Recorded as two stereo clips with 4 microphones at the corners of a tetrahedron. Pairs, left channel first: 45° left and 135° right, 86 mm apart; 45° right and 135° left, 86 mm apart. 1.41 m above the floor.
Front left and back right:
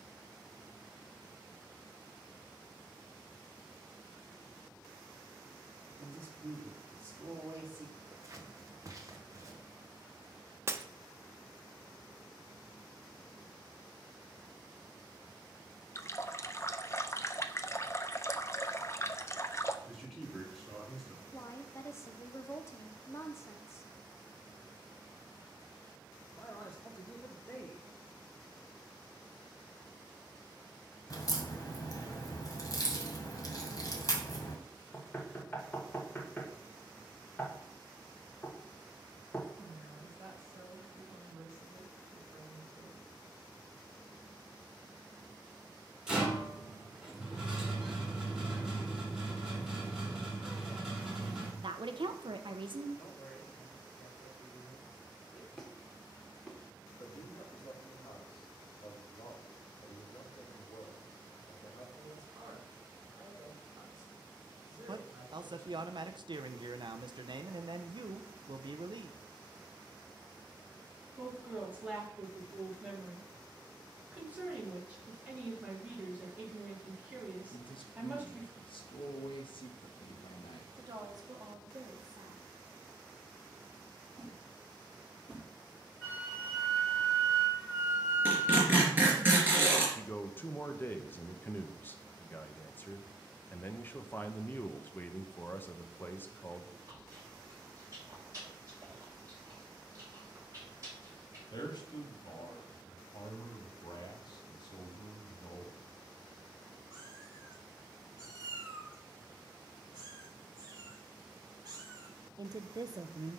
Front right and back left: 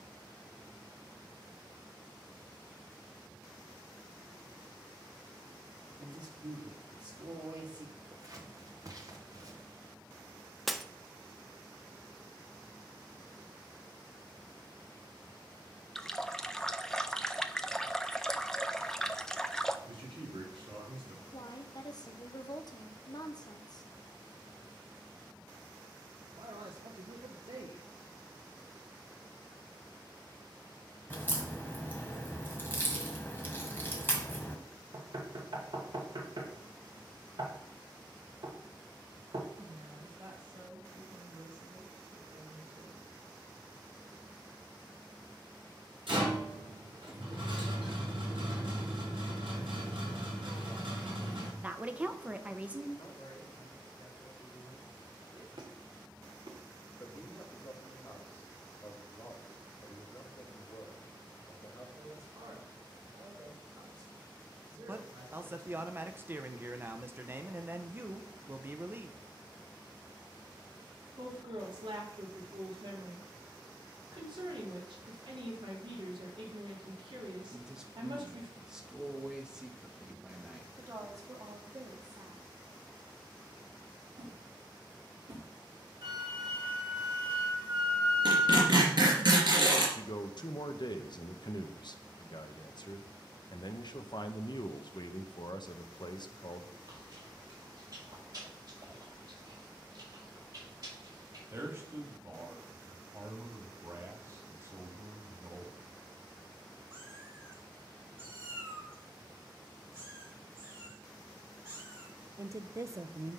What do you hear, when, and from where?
6.0 s a man speaking: 170° left, 3.5 m
8.1 s scissors: 175° left, 1.4 m
10.7 s breaking glass: 135° right, 0.6 m
15.9 s a running tap: 35° left, 0.5 m
19.9 s a man speaking: 140° left, 4.5 m
21.3 s a woman speaking: 10° right, 1.1 m
26.4 s a man speaking: 115° left, 1.0 m
31.1 s a crack: 15° left, 2 m
34.9 s knocking: 110° left, 1.3 m
39.5 s a woman speaking: 170° left, 5.5 m
46.1 s a rattle: 145° left, 5.5 m
51.6 s a woman speaking: 150° right, 0.9 m
53.0 s a man speaking: 35° right, 3.5 m
55.6 s a squeak: 130° left, 1.7 m
57.0 s a man speaking: 15° left, 2.5 m
62.0 s a man speaking: straight behind, 4 m
64.9 s a man speaking: 160° right, 0.8 m
71.2 s a woman speaking: 155° left, 3.5 m
77.5 s a man speaking: 50° left, 1.5 m
80.8 s a woman speaking: 175° right, 2.5 m
84.2 s a whoosh: 150° left, 4 m
86.0 s a flute: 145° left, 4 m
88.2 s tearing paper: 160° left, 4.5 m
90.0 s a man speaking: 20° right, 0.9 m
96.9 s chewing: 170° left, 5.5 m
101.5 s a man speaking: 75° left, 2.0 m
106.9 s a cat meowing: 170° right, 2.5 m
112.4 s a woman speaking: 175° right, 0.6 m